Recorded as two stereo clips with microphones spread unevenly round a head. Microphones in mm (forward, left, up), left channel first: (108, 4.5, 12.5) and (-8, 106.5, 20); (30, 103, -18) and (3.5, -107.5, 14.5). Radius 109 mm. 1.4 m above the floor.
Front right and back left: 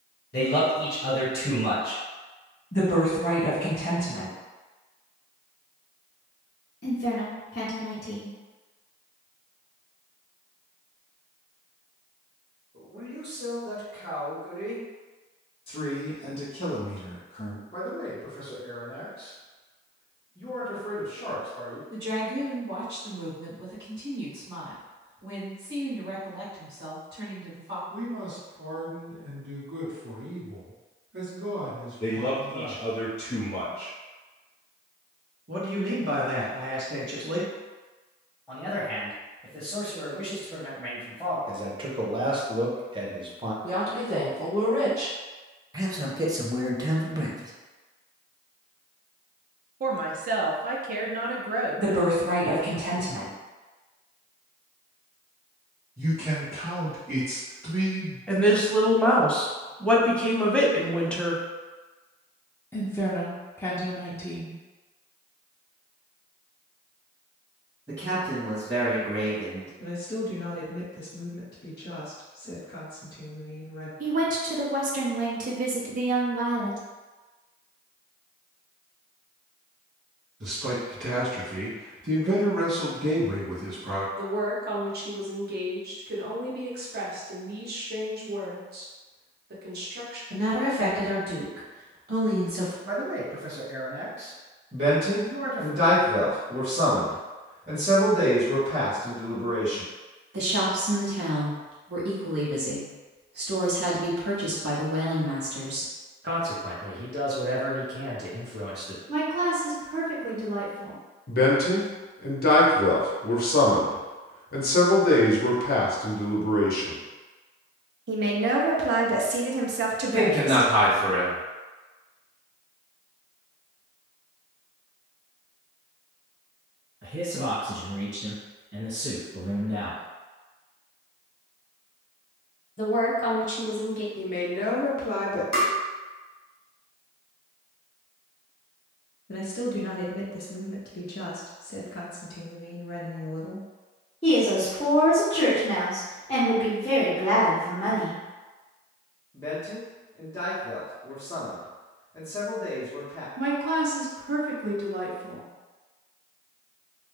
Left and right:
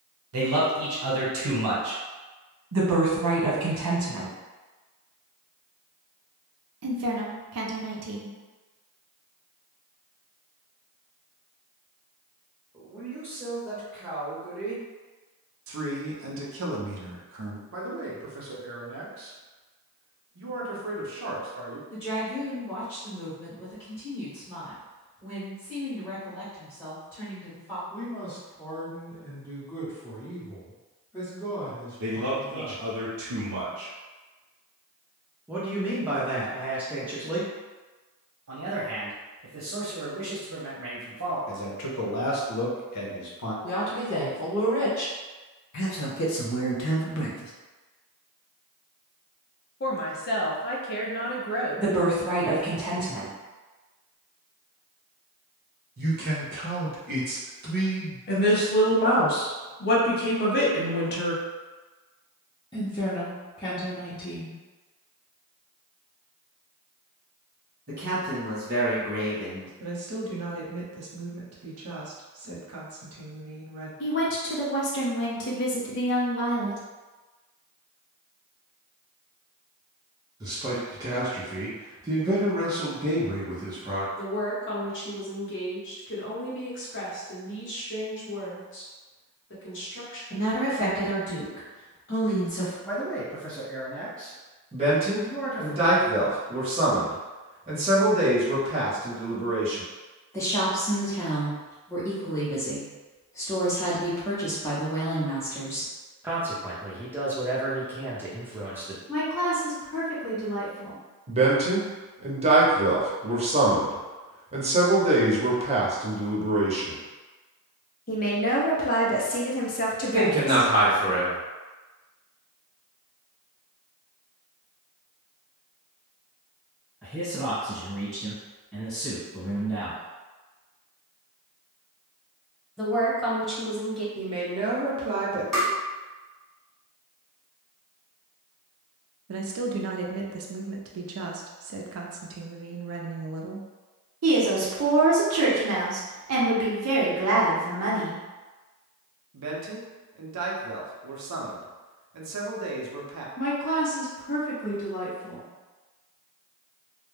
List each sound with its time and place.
0.3 s a man speaking: 90° right, 1.0 m
2.7 s a woman speaking: 100° right, 1.2 m
6.8 s a woman speaking: 85° right, 0.6 m
12.7 s a man speaking: straight behind, 0.9 m
15.7 s a man speaking: 90° right, 0.6 m
17.7 s a man speaking: 110° right, 0.7 m
21.9 s a woman speaking: 160° left, 1.1 m
27.9 s a man speaking: 160° left, 0.9 m
32.0 s a man speaking: 90° right, 0.7 m
35.5 s a man speaking: straight behind, 0.7 m
38.5 s a man speaking: 125° right, 0.9 m
41.5 s a man speaking: 80° left, 0.7 m
43.6 s a woman speaking: 95° left, 1.0 m
45.7 s a man speaking: 70° left, 0.8 m
49.8 s a woman speaking: 115° left, 0.6 m
51.8 s a woman speaking: 175° left, 1.2 m
56.0 s a man speaking: 145° right, 0.9 m
58.3 s a woman speaking: 40° left, 0.8 m
62.7 s a woman speaking: 25° left, 0.6 m
67.9 s a man speaking: 150° right, 0.9 m
69.8 s a woman speaking: 75° right, 0.8 m
74.0 s a woman speaking: 125° left, 0.5 m
80.4 s a man speaking: 175° right, 0.5 m
84.2 s a woman speaking: 120° left, 0.9 m
90.3 s a woman speaking: 125° left, 1.1 m
92.8 s a man speaking: 170° left, 1.4 m
94.7 s a man speaking: 165° right, 0.9 m
100.3 s a woman speaking: 160° left, 0.8 m
106.2 s a man speaking: straight behind, 0.7 m
109.1 s a woman speaking: 95° left, 1.1 m
111.3 s a man speaking: 35° right, 0.7 m
118.1 s a woman speaking: 135° left, 0.5 m
120.1 s a man speaking: 165° right, 0.6 m
127.0 s a man speaking: 170° left, 1.4 m
132.8 s a woman speaking: 5° right, 0.9 m
134.2 s a woman speaking: 25° right, 0.7 m
135.5 s tapping: 20° right, 1.3 m
139.3 s a woman speaking: 70° right, 0.5 m
144.2 s a woman speaking: 105° right, 0.8 m
149.3 s a man speaking: 115° right, 0.6 m
153.4 s a woman speaking: 135° left, 0.7 m